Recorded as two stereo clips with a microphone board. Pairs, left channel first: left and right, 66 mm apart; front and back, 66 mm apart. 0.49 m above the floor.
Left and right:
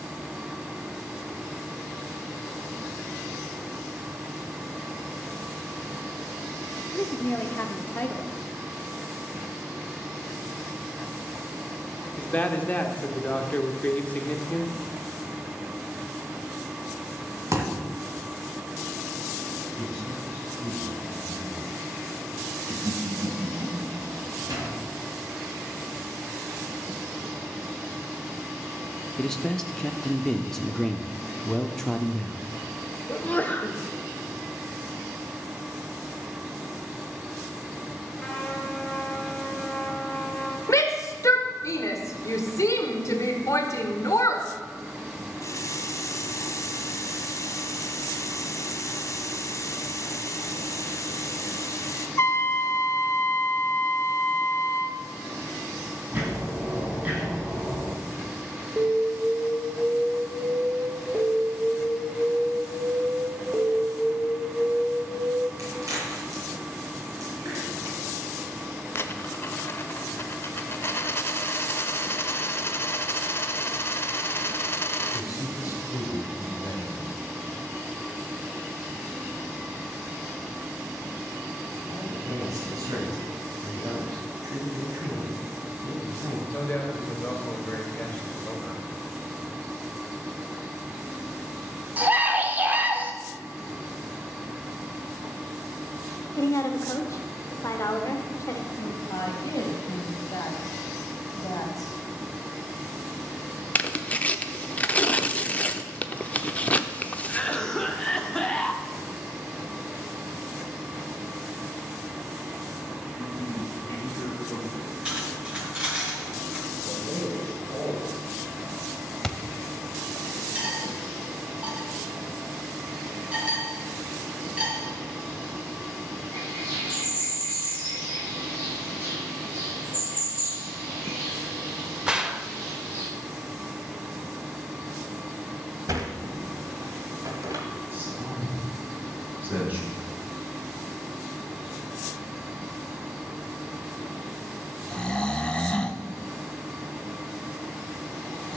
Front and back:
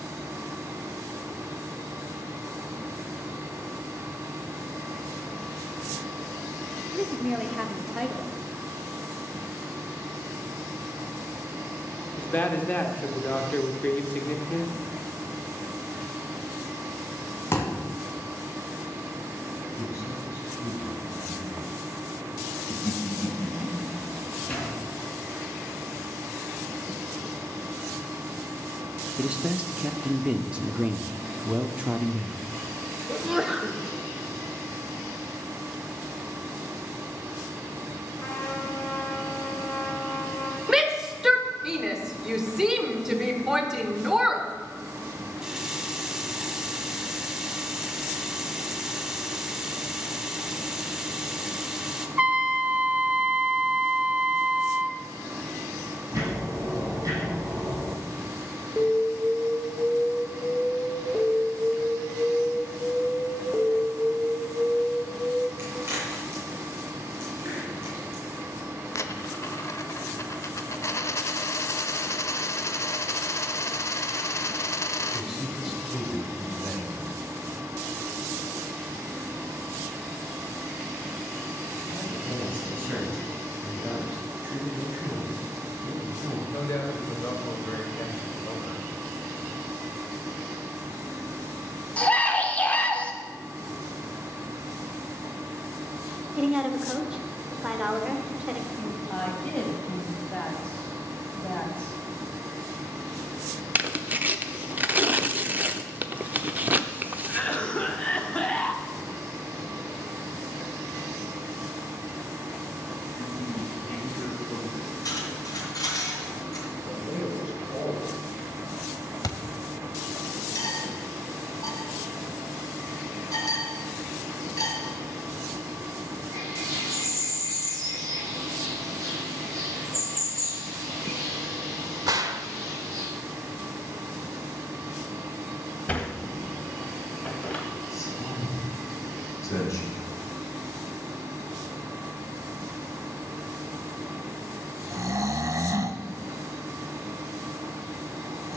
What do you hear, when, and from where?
6.9 s a woman speaking: 100° left, 0.7 m
12.2 s a man speaking: 40° left, 1.3 m
17.5 s a thud: 50° right, 2 m
19.7 s a man speaking: 45° right, 3.5 m
22.7 s laughter: 65° right, 2.5 m
24.2 s a microwave: 70° right, 3.5 m
29.2 s a man speaking: 155° left, 0.7 m
33.1 s a sneeze: 105° left, 1.1 m
38.2 s a trumpet: 15° left, 2 m
40.7 s a shout: 100° left, 1.6 m
45.4 s a running tap: 100° left, 1.0 m
52.2 s a trumpet: 115° left, 0.7 m
56.1 s ticking: 155° right, 7.5 m
58.8 s an alarm: 55° right, 1.4 m
65.6 s a crack: 125° right, 5.5 m
69.0 s a dropped coin: 35° left, 0.7 m
75.1 s a man speaking: 95° left, 2.5 m
81.9 s a man speaking: 115° right, 5 m
86.5 s a man speaking: 25° left, 2.5 m
92.0 s a scream: 50° right, 1.5 m
96.4 s a woman speaking: 110° left, 1.4 m
98.8 s a woman speaking: 70° left, 2.5 m
103.8 s tearing paper: 140° left, 0.6 m
107.3 s a cough: 30° left, 1.2 m
113.1 s a man speaking: 45° left, 2.5 m
115.0 s cutlery clinking: 15° right, 3 m
116.8 s a man speaking: 105° right, 5 m
119.2 s a thud: 10° left, 1.0 m
120.5 s cutlery clinking: 25° right, 2.5 m
126.3 s a bird: 145° right, 6.5 m
132.1 s a gunshot: 170° right, 0.7 m
135.9 s a sliding door: 65° right, 1.5 m
137.9 s a man speaking: 30° right, 3.5 m
144.9 s snoring: 160° left, 0.6 m